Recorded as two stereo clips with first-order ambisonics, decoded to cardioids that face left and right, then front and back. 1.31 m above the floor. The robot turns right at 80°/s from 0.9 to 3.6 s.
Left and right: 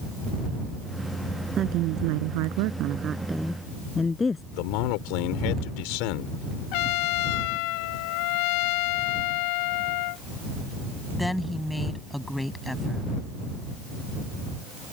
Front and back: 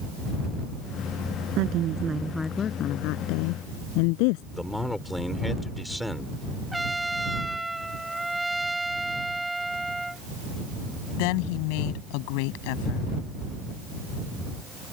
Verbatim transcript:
Hunting is mighty hard work on a hot day. And this... The monoplane had to descend. Then he made a great effort.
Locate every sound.
1.6 s a woman speaking: 150° right; by 4.4 s 15° left
4.5 s a man speaking: 85° left
6.7 s a trumpet: 95° left
11.2 s a woman speaking: straight ahead